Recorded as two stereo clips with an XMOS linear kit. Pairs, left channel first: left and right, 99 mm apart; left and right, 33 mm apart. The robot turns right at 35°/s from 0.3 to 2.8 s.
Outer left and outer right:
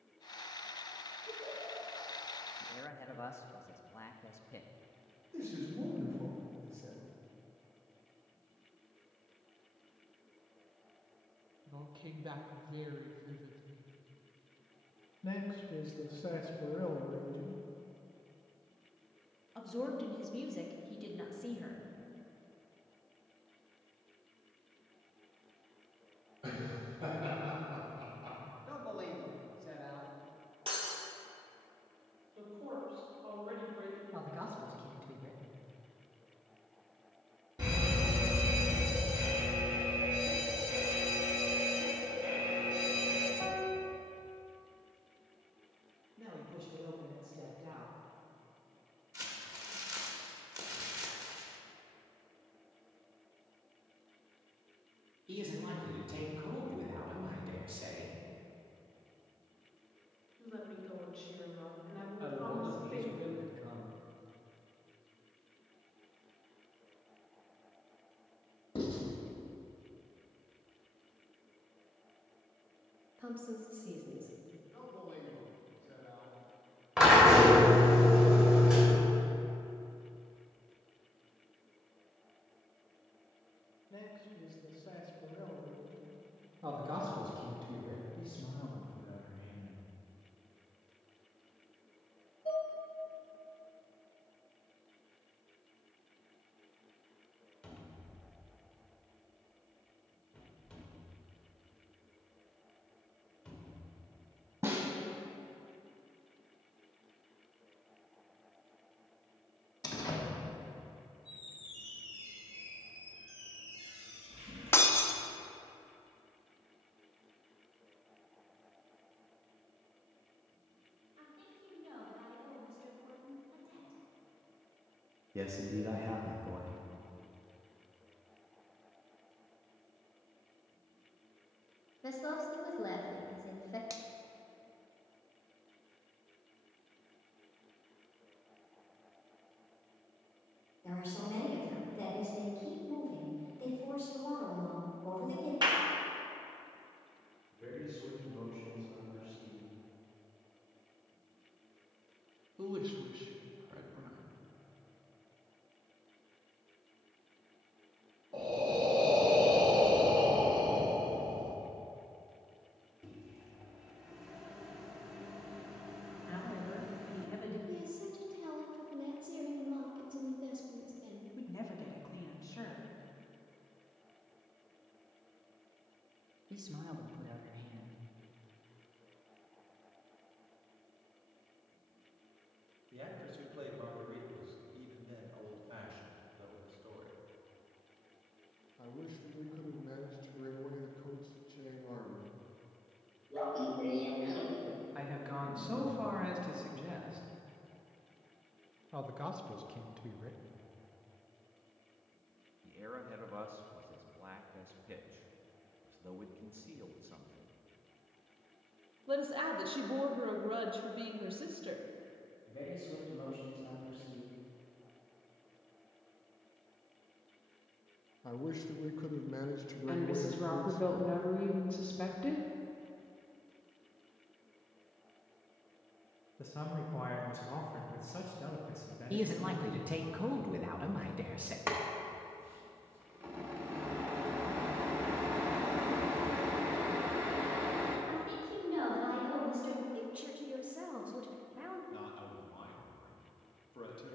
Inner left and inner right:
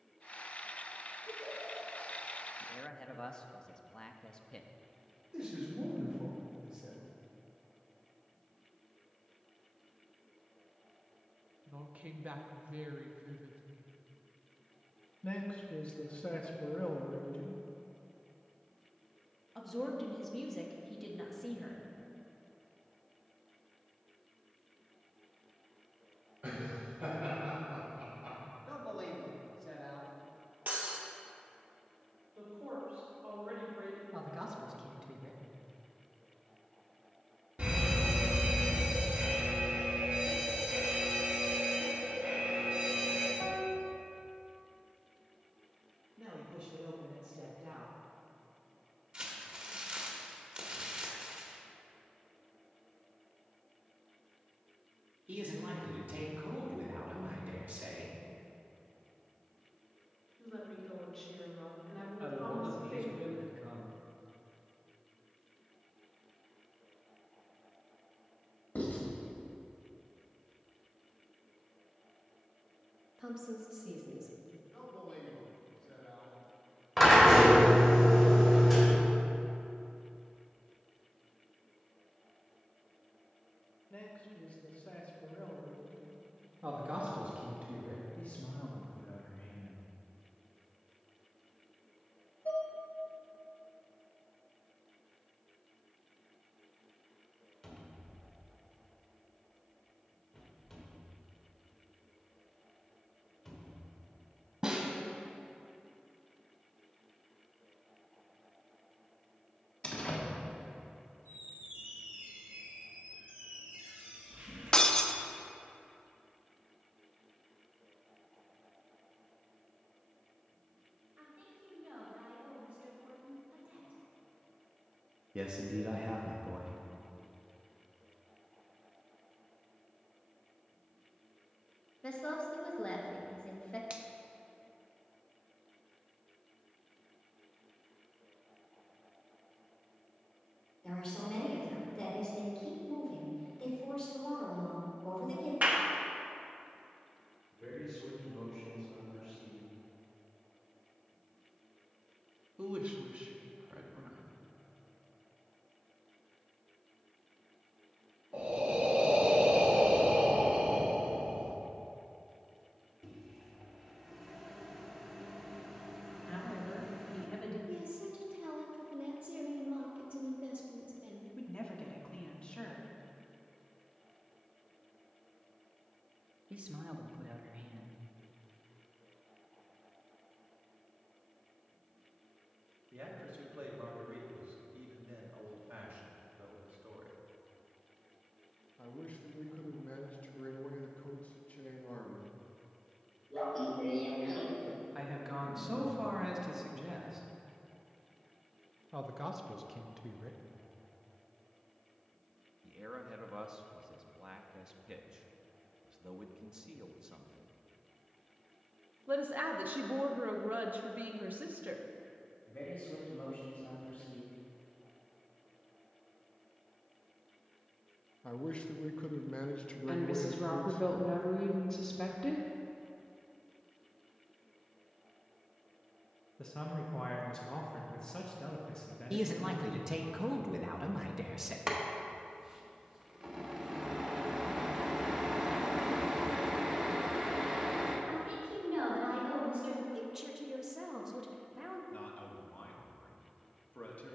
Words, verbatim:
The air ahead of us was as black as pit. "This is wonderful," he said. It all came back very vividly. Next was the sarsaparilla arranging. Absorbed in his music, he did not see her. "Don't believe him," said Al. The corpse, already breaking while the Gospels came to be written. Nellie pushed it open and stepped out. "He isn't likely to take cold without him, I dare say." "Let me go and cheer him up, and I will Either promise one of these faithfully. Women had come. Thompson's Seasons. "Don't believe him," said Al. Next was the sarsaparilla arranging. While the Gospels came to be written. He smiled and put out her hand. "I think you know that I owe Mister Wharton a debt." "Yes, indeed I have, my boy." Veslowski was laughing as if affected. "There are so many of them that as they keep moving, they force the water along over the gift." Various swift emotions on our scene. "Foolish wish," cried Brian. However, the evidence... There's such a talent for financiering lockets and investments, Ben. Would never get it clean, I'm sure. He smiled and put out her hand. The actress who played Marguerite was even then old-fashioned, though historic. "I wish that we could have managed to bring one of your coats to Jane Arden." "I'd have gone so far as to suggest..." While the Gospels came to be written. The air ahead of us was as black as pitch, as though it concealed something. Let us add that she bore her a grudge for being her sister." Very swift emotions on her scene. "I wish that we could have managed to bring..." "And Missus Rockerbilt never even suspected?" The sum required was offered with such delicacy that... "He isn't likely to take cold without him, I dare say." "I think you know that I owe Mister..." "Picture to yourselves what bound..." "Not out of my heart. For a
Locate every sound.
1.3 s a giggle: 80° right, 2.5 m; by 2.1 s 55° right (ahead or behind), 2.5 m
2.6 s a man speaking: 30° left (ahead or behind), 0.6 m; by 4.7 s 25° left (ahead or behind), 0.6 m
5.3 s a man speaking: 30° right (ahead or behind), 2 m
11.7 s a woman speaking: 45° right (ahead or behind), 0.7 m
15.2 s a man speaking: 50° left (ahead or behind), 0.7 m
19.6 s a woman speaking: 5° left (ahead or behind), 1.2 m
26.4 s laughter: 60° right (ahead or behind), 3 m
28.6 s a man speaking: 10° left (ahead or behind), 1.6 m
30.7 s breaking glass: 65° right (ahead or behind), 1.7 m
32.4 s a woman speaking: 70° right (ahead or behind), 3 m
34.1 s a man speaking: 20° right (ahead or behind), 1.0 m
37.6 s a fire alarm: 45° right (ahead or behind), 2.5 m
43.4 s a piano: centre (ahead or behind), 1.5 m
46.2 s a man speaking: 50° right (ahead or behind), 1.1 m
49.1 s crumpling: 35° right (ahead or behind), 1.2 m
55.3 s a man speaking: 60° right (ahead or behind), 1.9 m
60.4 s a woman speaking: 10° left (ahead or behind), 2 m
62.2 s a man speaking: 40° right (ahead or behind), 1.3 m
68.8 s writing: 65° left (ahead or behind), 2 m
73.2 s a woman speaking: 20° right (ahead or behind), 1.1 m
74.7 s a man speaking: 20° left (ahead or behind), 2.5 m
77.0 s a drill: 5° right (ahead or behind), 3 m
83.9 s a man speaking: 45° left (ahead or behind), 1.3 m
86.6 s a man speaking: 45° right (ahead or behind), 1.4 m
88.2 s a man speaking: 55° left (ahead or behind), 0.9 m
92.5 s dishes clattering: 65° left (ahead or behind), 1.5 m
97.6 s a cupboard door: 10° left (ahead or behind), 1.3 m
104.6 s a snare drum: 30° right (ahead or behind), 1.4 m
109.8 s a door slam: 40° left (ahead or behind), 1.3 m
111.2 s a squeak: 80° right, 3 m
114.7 s breaking glass: 25° left (ahead or behind), 0.5 m
121.2 s a woman speaking: 70° right (ahead or behind), 3 m
125.3 s a man speaking: 30° right (ahead or behind), 0.7 m
132.0 s a woman speaking: 35° left (ahead or behind), 1.1 m
133.9 s a finger snap: 35° right (ahead or behind), 0.6 m
140.8 s a woman speaking: 25° left (ahead or behind), 2.5 m
145.6 s a clap: 50° right (ahead or behind), 1.0 m
147.5 s a man speaking: centre (ahead or behind), 2.5 m
152.6 s a woman speaking: 45° right (ahead or behind), 1.1 m
158.3 s breathing: 45° right (ahead or behind), 0.9 m
163.0 s a microwave: 5° right (ahead or behind), 1.1 m
166.3 s a woman speaking: 20° left (ahead or behind), 1.3 m
167.7 s a woman speaking: 50° right (ahead or behind), 1.7 m
171.4 s a woman speaking: 35° left (ahead or behind), 1.0 m
176.5 s a man speaking: 40° right (ahead or behind), 0.7 m
182.9 s a man speaking: 65° right (ahead or behind), 1.3 m
188.8 s a man speaking: 50° left (ahead or behind), 0.9 m
193.3 s laughter: 5° left (ahead or behind), 3 m
194.9 s a man speaking: 10° right (ahead or behind), 1.0 m
198.9 s a man speaking: 10° right (ahead or behind), 0.5 m
202.6 s a man speaking: 20° right (ahead or behind), 0.6 m
209.1 s a woman speaking: 60° right (ahead or behind), 0.8 m
212.5 s a man speaking: 60° left (ahead or behind), 1.3 m
218.2 s a man speaking: 35° left (ahead or behind), 0.6 m
219.9 s a woman speaking: 10° left (ahead or behind), 0.7 m
226.4 s a man speaking: 25° left (ahead or behind), 0.8 m
229.1 s a man speaking: 15° right (ahead or behind), 0.6 m
231.7 s boiling: 20° right (ahead or behind), 1.1 m
238.1 s a woman speaking: 70° right (ahead or behind), 3 m
239.9 s a woman speaking: 15° right (ahead or behind), 0.9 m
241.9 s a man speaking: 55° left (ahead or behind), 1.1 m